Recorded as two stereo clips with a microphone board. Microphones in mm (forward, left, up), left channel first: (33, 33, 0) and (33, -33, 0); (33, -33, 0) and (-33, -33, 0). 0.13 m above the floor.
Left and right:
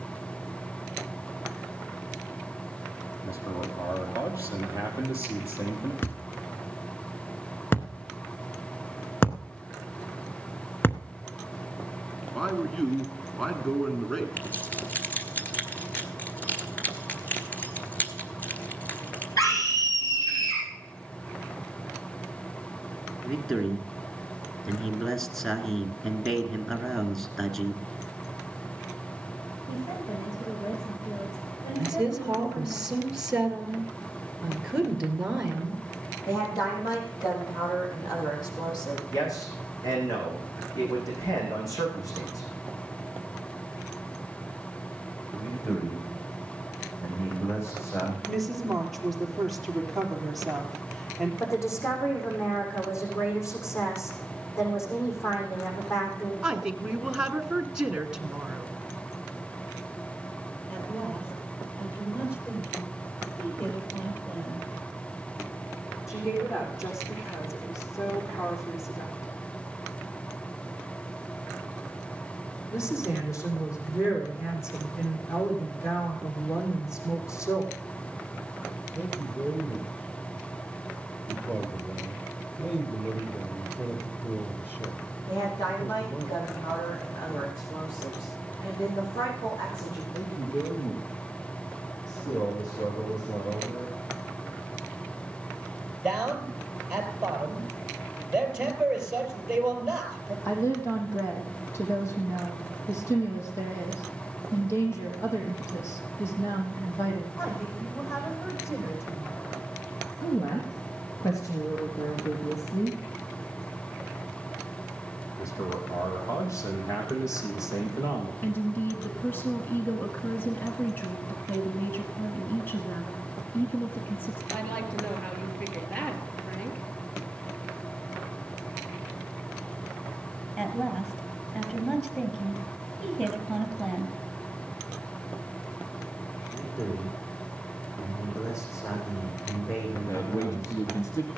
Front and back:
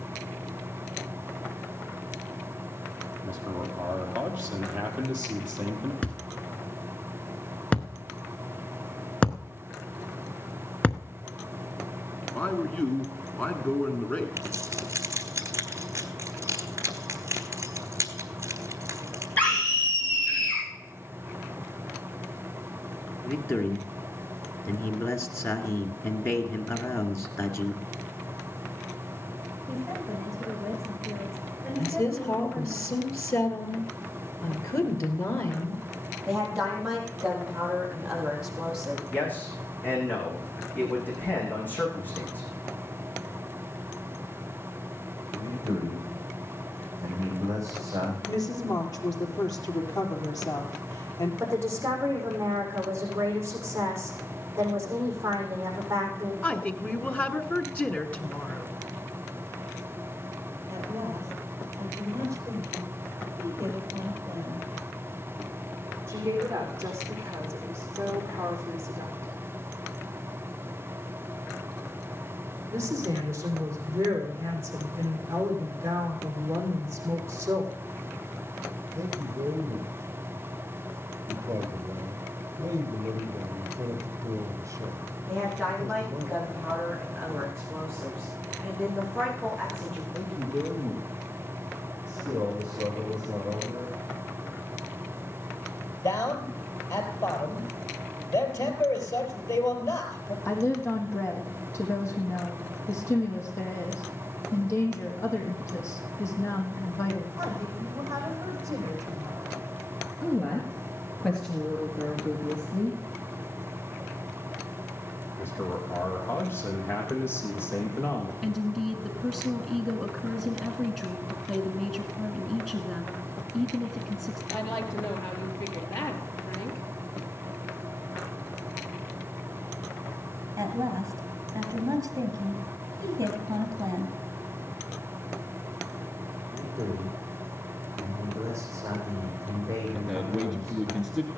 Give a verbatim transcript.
Mister R. Hodgson happened to see the same thing. If I were you, I'd go in the race. Victory. Then he blessed Sahib and bade him arouse Taji. As his heart was soon set on him, I couldn't deny him. They had dynamite, gunpowder, and other explosives. Yes and no. It would depend on circumstance. Victory. And he blessed Sahib. Missus March was the first to recover herself. And but the discovery of America was a greater success than was any finding of a backroom. I think we will have her for dinner tomorrow. At last, after much thinking, he gave it back then. She gave it up just because it was so powerfully seductive. Missus Anderson was very handsome in an elegant gown of London smoked silk. Thank you very much. They had dynamite, gunpowder, and other explosives. And in the frightful accident, thank you very much. Still, the struggle was not over. Down at the bottom, their temper is such that they will not. I lived on bread, to those who know. The stimulus there is. In danger, other impetus is now invited. I think we will have it for dinner tomorrow. What? Questioned the little girl dubiously. Mister R. Hodgson happened to see the same phenomenon. And indeed, the personal ego occurs in every dream to play the major part in each of them, even if it can succeed. I'd like to know how you figured that out, Frank. At last, after much thinking, he hit upon a plan. Victory. And he blessed Sahib and bade him arouse.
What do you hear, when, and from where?
3.2 s a man speaking: 120° left, 3.5 m
6.0 s a thud: 60° left, 0.8 m
12.2 s a man speaking: 25° left, 1.3 m
14.4 s keys jangling: 150° left, 1.3 m
19.4 s a scream: 65° left, 4 m
23.2 s a man speaking: 10° left, 2 m
29.7 s a woman speaking: 85° left, 8.5 m
31.8 s a woman speaking: 15° right, 2.5 m
36.3 s a woman speaking: 105° left, 5.5 m
39.1 s a man speaking: 60° left, 8.5 m
45.3 s a man speaking: 140° left, 6 m
48.3 s a woman speaking: straight ahead, 3 m
51.4 s a woman speaking: 130° left, 6.5 m
56.4 s a woman speaking: 25° right, 1.2 m
60.7 s a woman speaking: 140° left, 4 m
66.1 s a woman speaking: 130° left, 6 m
72.7 s a woman speaking: 130° left, 5 m
79.0 s a man speaking: 145° left, 2.5 m
85.3 s a woman speaking: 80° left, 9 m
90.1 s a man speaking: 75° left, 4 m
92.1 s a man speaking: 105° left, 5.5 m
96.0 s a man speaking: 15° right, 3.5 m
100.5 s a woman speaking: 45° left, 4 m
107.4 s a woman speaking: 140° left, 6.5 m
110.2 s a woman speaking: 75° left, 2.5 m
115.4 s a man speaking: 55° left, 4 m
118.4 s a woman speaking: 90° left, 1.2 m
124.5 s a woman speaking: 20° left, 3.5 m
130.6 s a woman speaking: 155° left, 2.5 m
136.5 s a man speaking: 135° left, 5.5 m
139.9 s a man speaking: 95° left, 1.7 m